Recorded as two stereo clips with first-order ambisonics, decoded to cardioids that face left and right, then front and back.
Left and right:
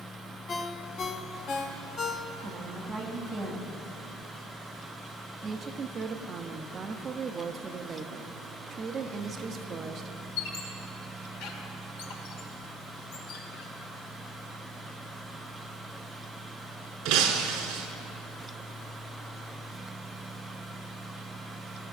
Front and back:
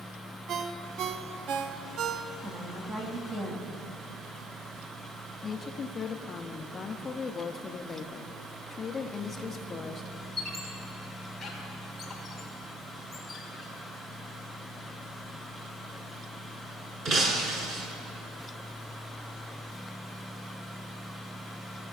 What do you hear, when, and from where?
0.5 s a ringtone: 145° left, 0.5 m
2.4 s a woman speaking: 140° right, 1.1 m
5.4 s a woman speaking: 45° right, 0.5 m
10.4 s a squeak: 80° left, 1.3 m
17.1 s breaking glass: 115° right, 1.2 m